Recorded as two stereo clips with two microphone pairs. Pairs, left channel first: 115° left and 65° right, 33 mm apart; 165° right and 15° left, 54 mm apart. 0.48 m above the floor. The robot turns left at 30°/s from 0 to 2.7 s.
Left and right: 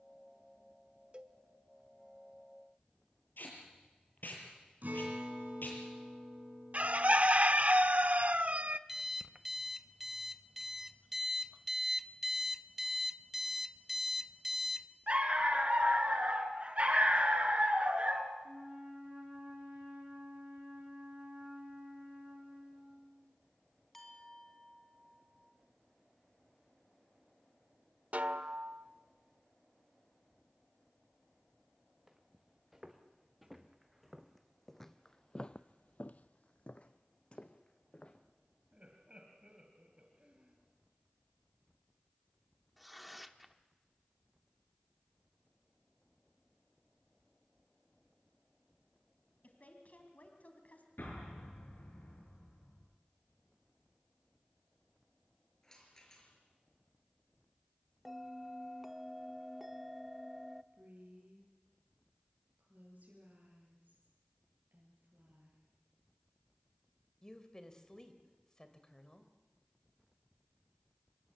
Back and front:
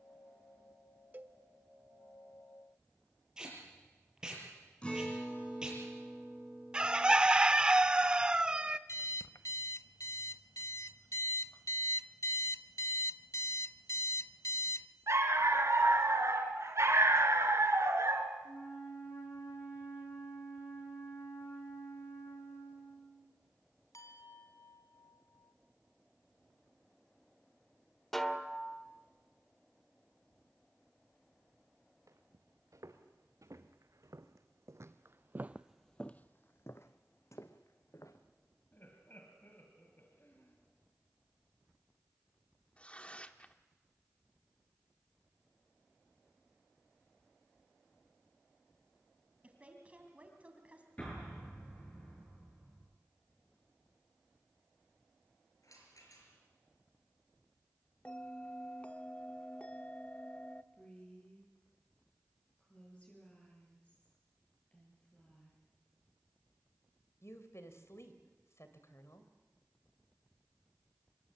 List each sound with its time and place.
1.1 s a cowbell: 25° right, 0.7 m; by 1.4 s 30° right, 0.7 m
3.4 s tape being pulled: 90° left, 6 m
4.8 s a guitar: 95° right, 5 m
6.7 s a bird: 50° right, 0.6 m
8.9 s an alarm clock: 145° right, 0.8 m
15.1 s a dog barking: 15° right, 2.5 m
18.4 s a flute: 125° right, 3.5 m
23.9 s a clink: 165° right, 3 m
28.1 s a snare drum: 85° right, 1.0 m
32.1 s footsteps: 15° left, 3.5 m; by 38.3 s 175° left, 2.5 m
38.7 s laughter: 120° right, 2.5 m
42.8 s tearing paper: 155° right, 1.1 m
49.4 s a woman speaking: 80° left, 3.5 m
51.0 s an explosion: 130° left, 8.5 m
55.6 s a rattle: 175° right, 6 m
58.0 s a bell: 140° right, 1.0 m
60.7 s a woman speaking: 100° right, 9 m
67.2 s a woman speaking: straight behind, 2.5 m